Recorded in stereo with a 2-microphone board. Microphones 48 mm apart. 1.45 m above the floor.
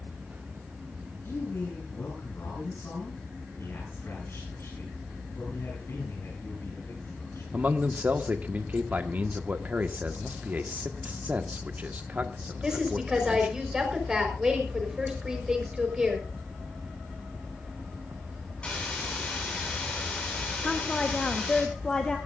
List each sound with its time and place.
1.2 s a man speaking: 60° left (ahead or behind), 8 m
7.5 s a man speaking: 35° right (ahead or behind), 1.6 m
12.6 s a woman speaking: 15° right (ahead or behind), 5 m
18.6 s a hiss: 25° left (ahead or behind), 6 m
20.6 s a woman speaking: 20° left (ahead or behind), 1.3 m